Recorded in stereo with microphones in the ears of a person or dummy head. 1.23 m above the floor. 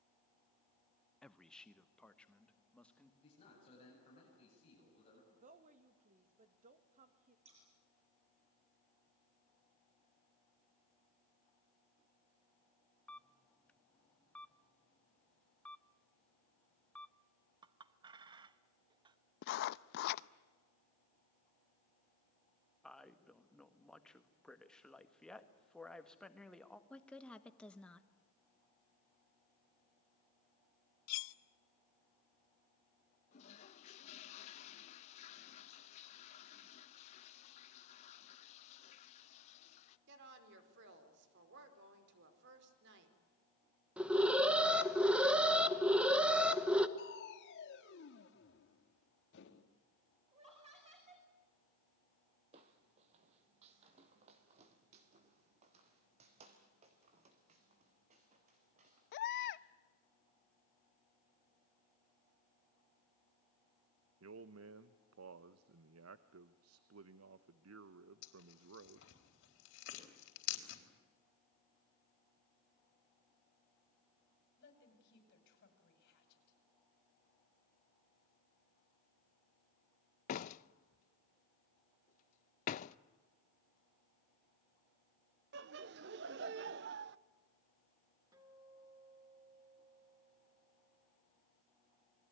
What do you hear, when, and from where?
1.2 s a man speaking: 5° left (ahead or behind), 0.9 m; by 3.1 s 10° left (ahead or behind), 2 m
3.2 s a man speaking: 30° left (ahead or behind), 9 m
5.3 s a woman speaking: 35° right (ahead or behind), 2 m
7.5 s scissors: 25° right (ahead or behind), 9 m
13.1 s a camera shutter: centre (ahead or behind), 0.7 m
17.6 s a clink: 20° right (ahead or behind), 0.7 m
19.4 s writing: 65° left (ahead or behind), 0.6 m
22.8 s a man speaking: 5° left (ahead or behind), 1.7 m
26.9 s a woman speaking: centre (ahead or behind), 1.0 m
31.1 s cutlery clinking: 55° left (ahead or behind), 0.8 m
33.3 s a toilet flushing: 35° left (ahead or behind), 1.3 m
40.1 s a woman speaking: 70° right (ahead or behind), 4.5 m
44.0 s an alarm: 10° right (ahead or behind), 1.2 m
47.0 s crushing: 65° left (ahead or behind), 1.9 m
50.3 s laughter: 30° right (ahead or behind), 7.5 m
52.5 s footsteps: 40° right (ahead or behind), 1.9 m; by 59.6 s 45° right (ahead or behind), 5 m
59.1 s a baby crying: 55° left (ahead or behind), 0.7 m
64.2 s a man speaking: 85° right, 1.0 m
68.2 s tearing paper: 70° left (ahead or behind), 4 m
74.6 s a woman speaking: 60° left (ahead or behind), 6.5 m
80.3 s a door slam: 40° left (ahead or behind), 0.7 m
85.5 s laughter: 55° right (ahead or behind), 0.6 m
88.3 s a guitar: 25° right (ahead or behind), 3 m